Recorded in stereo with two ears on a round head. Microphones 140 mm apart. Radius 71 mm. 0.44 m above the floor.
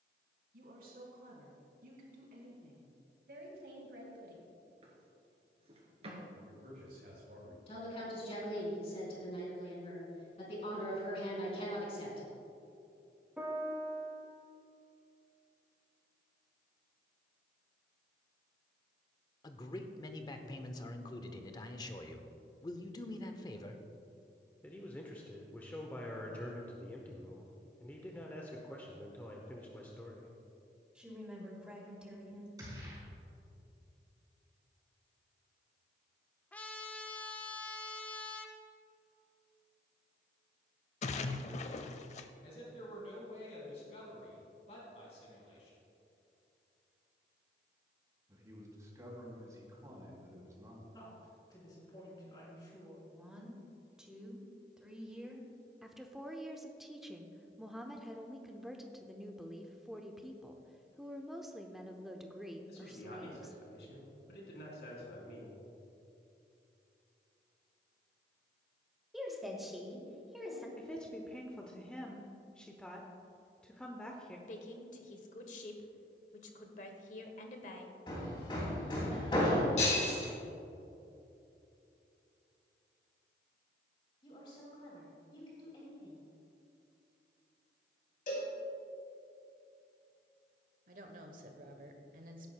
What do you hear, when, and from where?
0.5 s a woman speaking: 70° right (ahead or behind), 3.5 m
3.3 s a woman speaking: 70° right (ahead or behind), 2.5 m
4.8 s a drawer: 40° right (ahead or behind), 2.5 m
6.3 s a man speaking: 65° right (ahead or behind), 3 m
7.7 s a woman speaking: 40° left (ahead or behind), 4 m
13.4 s a piano: 5° right (ahead or behind), 2.5 m
19.4 s a man speaking: 25° left (ahead or behind), 0.8 m
24.6 s a man speaking: 10° left (ahead or behind), 1.0 m
30.9 s a woman speaking: 10° right (ahead or behind), 3.5 m
32.6 s a gunshot: 25° right (ahead or behind), 4 m
36.5 s a trumpet: 10° left (ahead or behind), 0.9 m
41.0 s a splash: 50° left (ahead or behind), 0.7 m
42.4 s a man speaking: 40° left (ahead or behind), 3 m
48.3 s a man speaking: 25° right (ahead or behind), 3.5 m
50.9 s a woman speaking: 25° left (ahead or behind), 4.5 m
53.1 s a woman speaking: 5° right (ahead or behind), 1.7 m
55.8 s a woman speaking: centre (ahead or behind), 0.8 m
62.7 s a man speaking: 80° left, 4 m
69.1 s a woman speaking: centre (ahead or behind), 1.9 m
70.8 s a woman speaking: 5° left (ahead or behind), 0.9 m
74.5 s a woman speaking: 55° left (ahead or behind), 1.4 m
78.1 s hammering: 30° left (ahead or behind), 3 m
79.8 s breaking glass: 45° left (ahead or behind), 2.5 m
84.2 s a woman speaking: 35° left (ahead or behind), 2.5 m
88.3 s a cowbell: 60° left (ahead or behind), 3.5 m
90.9 s a woman speaking: 60° right (ahead or behind), 1.5 m